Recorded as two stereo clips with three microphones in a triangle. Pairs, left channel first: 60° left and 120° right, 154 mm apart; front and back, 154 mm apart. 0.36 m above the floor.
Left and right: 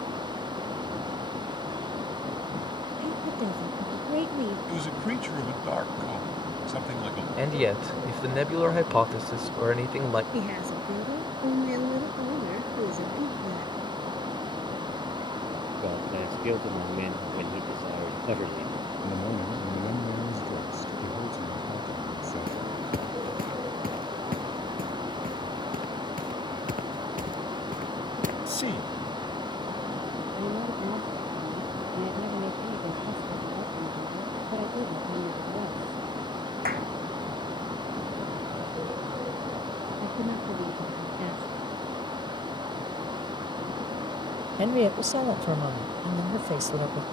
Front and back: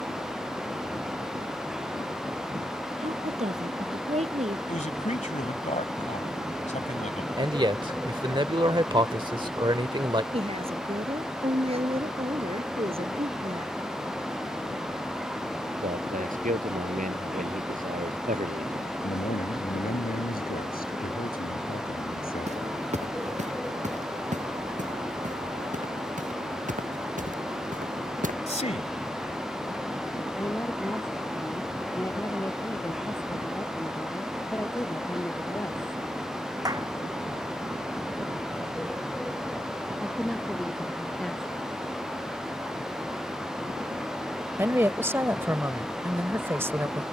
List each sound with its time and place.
3.0 s a woman speaking: 135° right
4.7 s a man speaking: 25° right
7.4 s a man speaking: 160° left
10.3 s a woman speaking: 130° right
15.8 s a man speaking: 155° right
19.0 s a man speaking: 15° left
22.5 s footsteps: 140° right; by 28.4 s 150° right
28.5 s a man speaking: 25° left
30.4 s a woman speaking: 75° right
36.6 s a clap: 115° right
40.0 s a woman speaking: 85° right
44.6 s a woman speaking: 115° right